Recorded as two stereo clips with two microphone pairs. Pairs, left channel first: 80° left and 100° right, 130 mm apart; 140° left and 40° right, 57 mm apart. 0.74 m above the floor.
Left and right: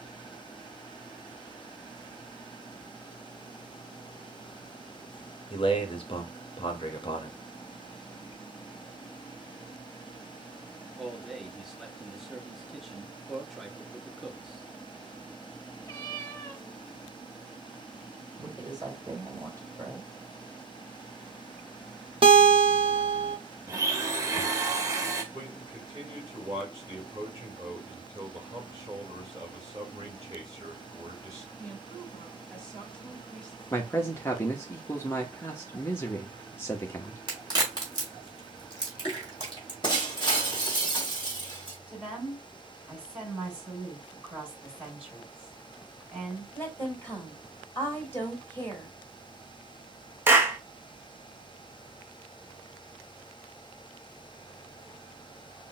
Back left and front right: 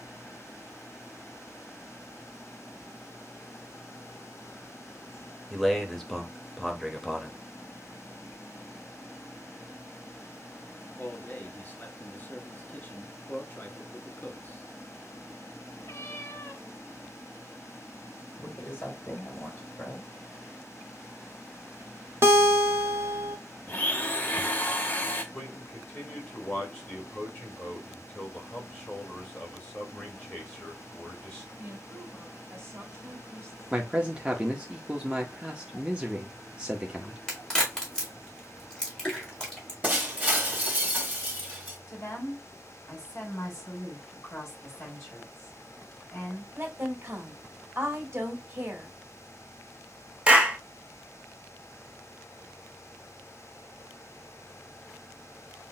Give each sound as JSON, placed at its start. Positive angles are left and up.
{"t": 5.5, "sound": "a man speaking", "azimuth_deg": 55, "distance_m": 0.7}
{"t": 11.0, "sound": "a man speaking", "azimuth_deg": 170, "distance_m": 0.6}
{"t": 15.8, "sound": "a cat meowing", "azimuth_deg": 140, "distance_m": 0.8}
{"t": 18.4, "sound": "a woman speaking", "azimuth_deg": -160, "distance_m": 3.5}
{"t": 22.2, "sound": "a guitar", "azimuth_deg": -65, "distance_m": 0.7}
{"t": 23.7, "sound": "a blender", "azimuth_deg": -165, "distance_m": 0.8}
{"t": 25.3, "sound": "a man speaking", "azimuth_deg": -165, "distance_m": 2.0}
{"t": 31.6, "sound": "a woman speaking", "azimuth_deg": 0, "distance_m": 1.9}
{"t": 33.7, "sound": "a man speaking", "azimuth_deg": 25, "distance_m": 0.6}
{"t": 37.3, "sound": "a crack", "azimuth_deg": -150, "distance_m": 1.7}
{"t": 39.8, "sound": "breaking glass", "azimuth_deg": 25, "distance_m": 1.1}
{"t": 41.9, "sound": "a woman speaking", "azimuth_deg": 180, "distance_m": 3.0}
{"t": 46.5, "sound": "a woman speaking", "azimuth_deg": 5, "distance_m": 1.7}
{"t": 50.3, "sound": "a clap", "azimuth_deg": -65, "distance_m": 0.7}